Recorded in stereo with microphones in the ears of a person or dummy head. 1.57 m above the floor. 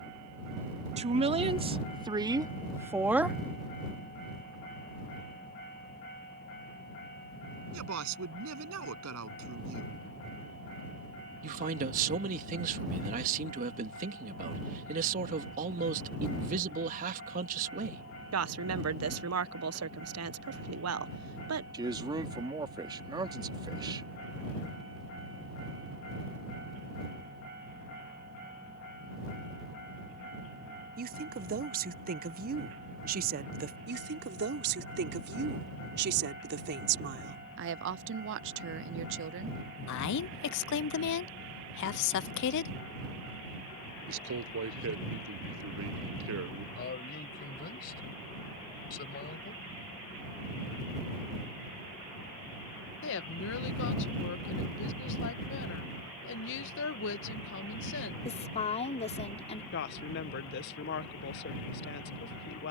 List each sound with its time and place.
1.0 s a woman speaking: 35° right (ahead or behind); by 3.4 s 5° right (ahead or behind)
7.7 s a woman speaking: 85° right
11.4 s a man speaking: 45° right (ahead or behind)
18.3 s a woman speaking: 85° right
21.7 s a man speaking: 20° right (ahead or behind)
31.0 s a woman speaking: 50° right (ahead or behind)
33.9 s a woman speaking: 55° right (ahead or behind)
37.6 s a woman speaking: 65° right (ahead or behind)
39.8 s a woman speaking: 65° left (ahead or behind)
44.1 s a man speaking: 75° right (ahead or behind)
46.8 s a man speaking: 50° left (ahead or behind)
53.0 s a woman speaking: 65° left (ahead or behind)
58.2 s a woman speaking: 35° left (ahead or behind)
59.7 s a woman speaking: 60° left (ahead or behind)